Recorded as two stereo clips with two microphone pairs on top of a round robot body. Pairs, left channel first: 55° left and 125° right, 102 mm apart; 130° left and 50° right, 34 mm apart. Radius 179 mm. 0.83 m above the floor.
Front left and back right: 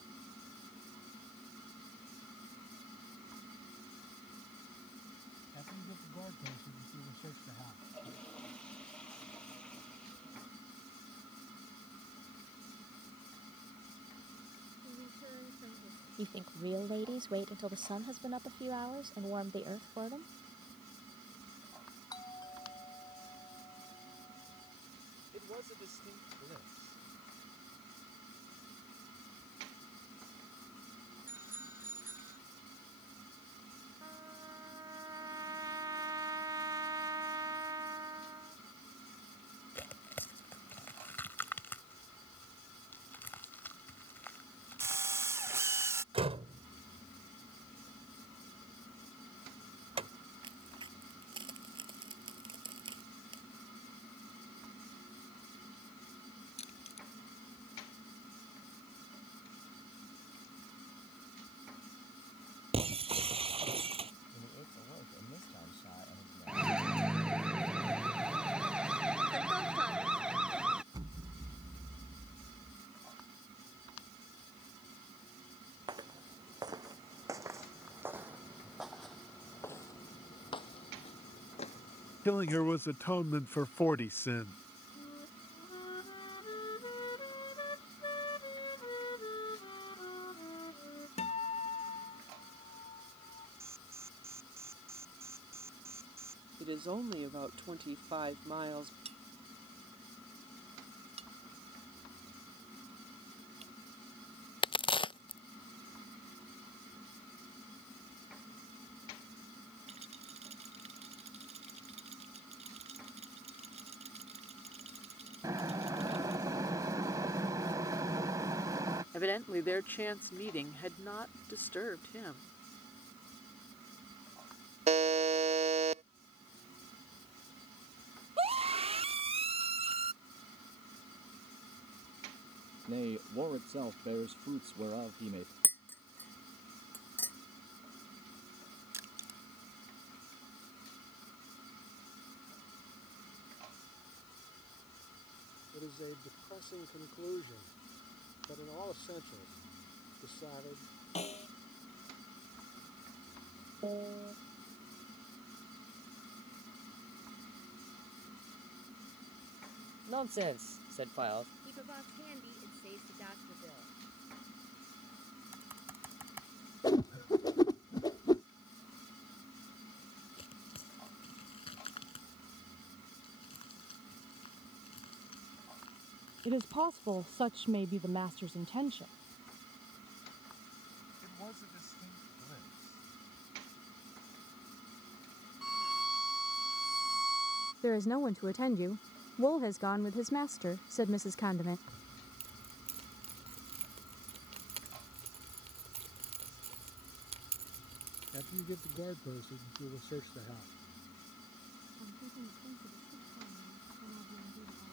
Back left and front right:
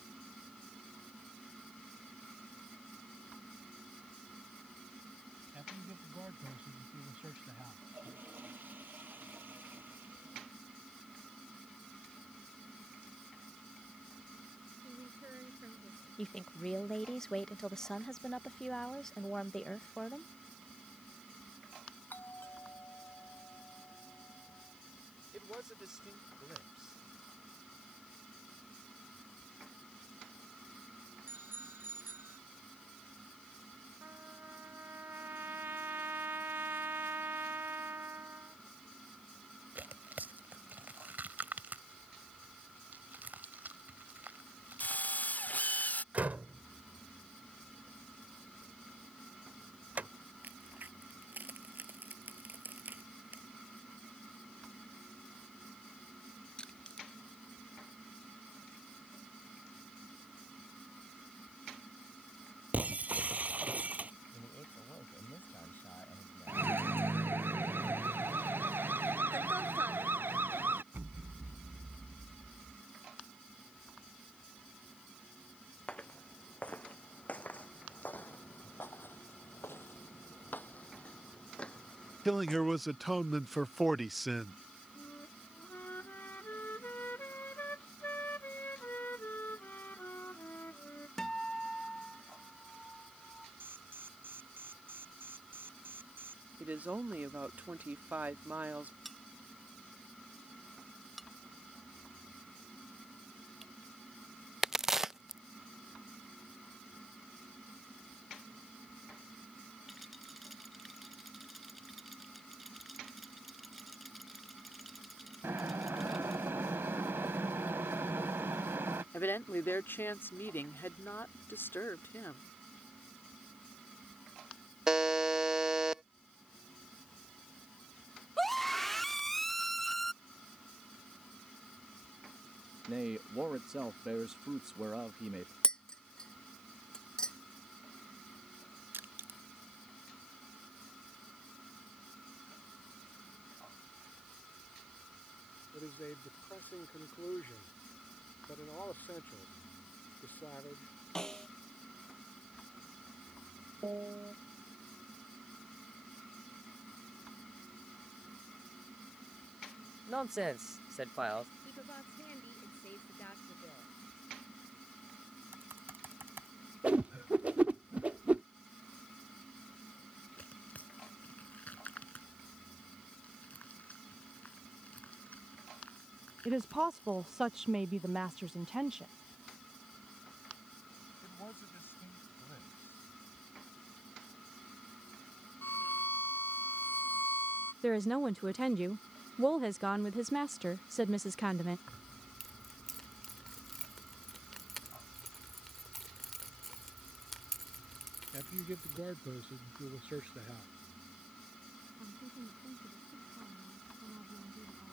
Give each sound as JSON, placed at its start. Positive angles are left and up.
{"t": 5.5, "sound": "a man speaking", "azimuth_deg": 0}
{"t": 7.8, "sound": "a toilet flushing", "azimuth_deg": -25}
{"t": 14.8, "sound": "a woman speaking", "azimuth_deg": -80}
{"t": 16.2, "sound": "a woman speaking", "azimuth_deg": -155}
{"t": 22.1, "sound": "a doorbell", "azimuth_deg": 105}
{"t": 25.3, "sound": "a man speaking", "azimuth_deg": -125}
{"t": 31.3, "sound": "a bicycle bell", "azimuth_deg": -55}
{"t": 34.0, "sound": "a trumpet", "azimuth_deg": -70}
{"t": 39.8, "sound": "tearing paper", "azimuth_deg": -15}
{"t": 44.8, "sound": "a drill", "azimuth_deg": 170}
{"t": 46.1, "sound": "a door slam", "azimuth_deg": -95}
{"t": 50.4, "sound": "a crack", "azimuth_deg": -85}
{"t": 56.6, "sound": "crushing", "azimuth_deg": 65}
{"t": 62.7, "sound": "breaking glass", "azimuth_deg": -95}
{"t": 64.3, "sound": "a man speaking", "azimuth_deg": 100}
{"t": 66.5, "sound": "a siren", "azimuth_deg": -45}
{"t": 70.9, "sound": "an explosion", "azimuth_deg": -70}
{"t": 75.9, "sound": "footsteps", "azimuth_deg": -175}
{"t": 82.2, "sound": "a man speaking", "azimuth_deg": 30}
{"t": 85.0, "sound": "a flute", "azimuth_deg": 100}
{"t": 91.2, "sound": "a guitar", "azimuth_deg": 55}
{"t": 93.6, "sound": "an alarm", "azimuth_deg": -60}
{"t": 96.6, "sound": "a woman speaking", "azimuth_deg": -90}
{"t": 99.0, "sound": "a bell", "azimuth_deg": -140}
{"t": 104.6, "sound": "a crack", "azimuth_deg": 25}
{"t": 109.9, "sound": "a rattle", "azimuth_deg": -140}
{"t": 115.4, "sound": "boiling", "azimuth_deg": -70}
{"t": 119.1, "sound": "a woman speaking", "azimuth_deg": 130}
{"t": 124.9, "sound": "a buzzer", "azimuth_deg": -125}
{"t": 128.4, "sound": "a scream", "azimuth_deg": -145}
{"t": 132.9, "sound": "a man speaking", "azimuth_deg": -120}
{"t": 135.6, "sound": "tapping", "azimuth_deg": 85}
{"t": 138.9, "sound": "crushing", "azimuth_deg": -60}
{"t": 145.7, "sound": "a man speaking", "azimuth_deg": 95}
{"t": 151.2, "sound": "a snare drum", "azimuth_deg": 55}
{"t": 153.8, "sound": "a piano", "azimuth_deg": -80}
{"t": 160.1, "sound": "a man speaking", "azimuth_deg": -125}
{"t": 161.7, "sound": "a woman speaking", "azimuth_deg": 165}
{"t": 165.5, "sound": "typing on a keyboard", "azimuth_deg": -55}
{"t": 166.8, "sound": "a whoosh", "azimuth_deg": 0}
{"t": 170.4, "sound": "tearing paper", "azimuth_deg": 85}
{"t": 176.4, "sound": "a woman speaking", "azimuth_deg": -120}
{"t": 181.2, "sound": "a man speaking", "azimuth_deg": 120}
{"t": 185.6, "sound": "a violin", "azimuth_deg": 150}
{"t": 187.8, "sound": "a woman speaking", "azimuth_deg": 40}
{"t": 191.9, "sound": "keys jangling", "azimuth_deg": -145}
{"t": 198.3, "sound": "a man speaking", "azimuth_deg": 5}
{"t": 202.0, "sound": "a woman speaking", "azimuth_deg": -85}